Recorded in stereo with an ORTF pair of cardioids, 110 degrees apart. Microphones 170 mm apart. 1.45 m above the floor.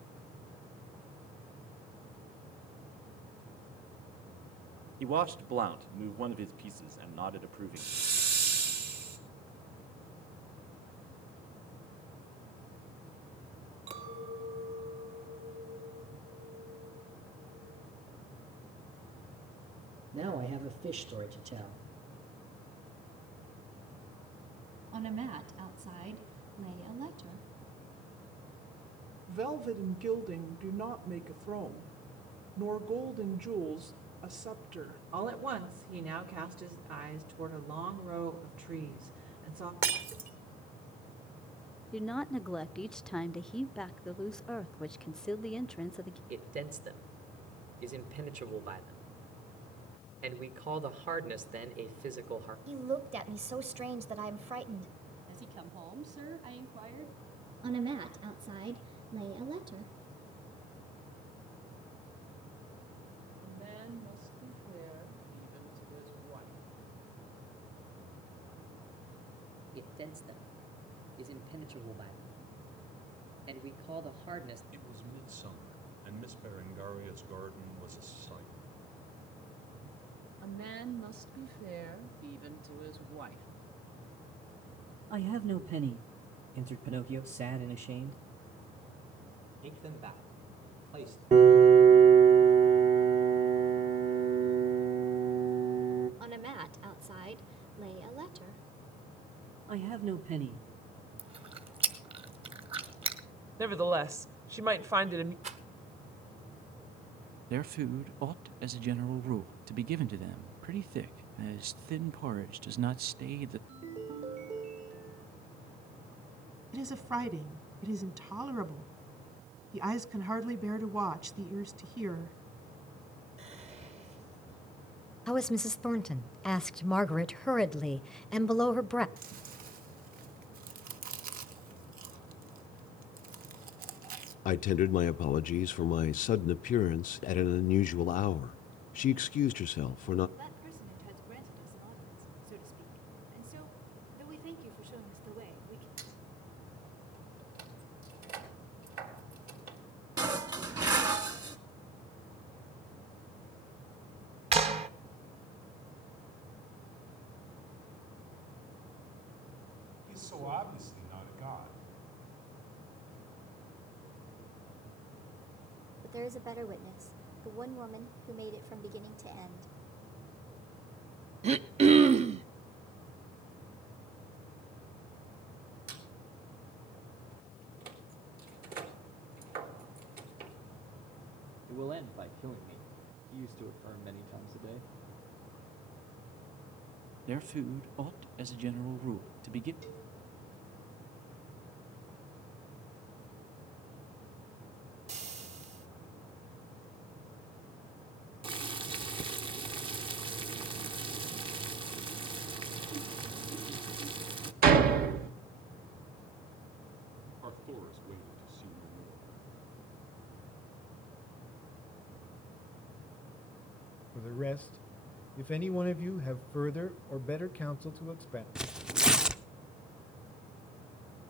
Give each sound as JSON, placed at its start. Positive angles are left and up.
{"t": 5.0, "sound": "a man speaking", "azimuth_deg": -60, "distance_m": 1.1}
{"t": 7.8, "sound": "a hiss", "azimuth_deg": -70, "distance_m": 4.0}
{"t": 13.9, "sound": "a clink", "azimuth_deg": -40, "distance_m": 4.0}
{"t": 20.1, "sound": "a man speaking", "azimuth_deg": -35, "distance_m": 3.0}
{"t": 24.9, "sound": "a woman speaking", "azimuth_deg": -45, "distance_m": 3.5}
{"t": 29.3, "sound": "a woman speaking", "azimuth_deg": -50, "distance_m": 1.7}
{"t": 35.1, "sound": "a woman speaking", "azimuth_deg": -55, "distance_m": 2.5}
{"t": 39.8, "sound": "breaking glass", "azimuth_deg": -50, "distance_m": 3.0}
{"t": 41.9, "sound": "a woman speaking", "azimuth_deg": 5, "distance_m": 0.6}
{"t": 46.3, "sound": "a man speaking", "azimuth_deg": -50, "distance_m": 2.0}
{"t": 52.7, "sound": "a woman speaking", "azimuth_deg": -40, "distance_m": 1.9}
{"t": 55.3, "sound": "a woman speaking", "azimuth_deg": -40, "distance_m": 3.0}
{"t": 57.6, "sound": "a woman speaking", "azimuth_deg": -35, "distance_m": 3.0}
{"t": 63.4, "sound": "a woman speaking", "azimuth_deg": -50, "distance_m": 3.0}
{"t": 69.8, "sound": "a man speaking", "azimuth_deg": -35, "distance_m": 2.5}
{"t": 74.7, "sound": "a man speaking", "azimuth_deg": -50, "distance_m": 2.5}
{"t": 80.4, "sound": "a woman speaking", "azimuth_deg": -70, "distance_m": 1.7}
{"t": 85.1, "sound": "a man speaking", "azimuth_deg": -45, "distance_m": 0.9}
{"t": 89.6, "sound": "a man speaking", "azimuth_deg": -45, "distance_m": 3.5}
{"t": 91.3, "sound": "a piano", "azimuth_deg": -40, "distance_m": 1.3}
{"t": 96.2, "sound": "a woman speaking", "azimuth_deg": -35, "distance_m": 1.3}
{"t": 99.7, "sound": "a man speaking", "azimuth_deg": -45, "distance_m": 1.2}
{"t": 101.2, "sound": "chewing", "azimuth_deg": -30, "distance_m": 1.7}
{"t": 103.6, "sound": "a woman speaking", "azimuth_deg": -15, "distance_m": 1.0}
{"t": 105.4, "sound": "a rattle", "azimuth_deg": -40, "distance_m": 1.6}
{"t": 107.5, "sound": "a man speaking", "azimuth_deg": -65, "distance_m": 0.6}
{"t": 113.7, "sound": "a ringtone", "azimuth_deg": -45, "distance_m": 2.0}
{"t": 116.7, "sound": "a woman speaking", "azimuth_deg": -20, "distance_m": 1.4}
{"t": 123.4, "sound": "whispering", "azimuth_deg": -40, "distance_m": 1.7}
{"t": 125.3, "sound": "a woman speaking", "azimuth_deg": 5, "distance_m": 0.8}
{"t": 129.2, "sound": "chewing", "azimuth_deg": -55, "distance_m": 0.9}
{"t": 134.4, "sound": "a man speaking", "azimuth_deg": 55, "distance_m": 0.5}
{"t": 140.4, "sound": "a woman speaking", "azimuth_deg": -50, "distance_m": 2.5}
{"t": 146.0, "sound": "a squeak", "azimuth_deg": -60, "distance_m": 4.0}
{"t": 150.2, "sound": "dishes clattering", "azimuth_deg": -25, "distance_m": 1.7}
{"t": 154.5, "sound": "a clap", "azimuth_deg": -35, "distance_m": 1.3}
{"t": 160.0, "sound": "a man speaking", "azimuth_deg": -50, "distance_m": 4.0}
{"t": 166.0, "sound": "a woman speaking", "azimuth_deg": -20, "distance_m": 0.9}
{"t": 171.4, "sound": "throat clearing", "azimuth_deg": -40, "distance_m": 0.8}
{"t": 175.9, "sound": "a squeak", "azimuth_deg": -60, "distance_m": 3.5}
{"t": 181.7, "sound": "a man speaking", "azimuth_deg": -40, "distance_m": 1.0}
{"t": 187.3, "sound": "a man speaking", "azimuth_deg": -45, "distance_m": 0.9}
{"t": 189.8, "sound": "a cowbell", "azimuth_deg": -40, "distance_m": 2.5}
{"t": 195.1, "sound": "frying", "azimuth_deg": -40, "distance_m": 1.2}
{"t": 198.4, "sound": "boiling", "azimuth_deg": -30, "distance_m": 1.0}
{"t": 204.6, "sound": "a door slam", "azimuth_deg": -60, "distance_m": 1.5}
{"t": 207.4, "sound": "a man speaking", "azimuth_deg": -35, "distance_m": 2.5}
{"t": 214.2, "sound": "a man speaking", "azimuth_deg": 10, "distance_m": 0.8}
{"t": 218.6, "sound": "tearing paper", "azimuth_deg": -5, "distance_m": 0.6}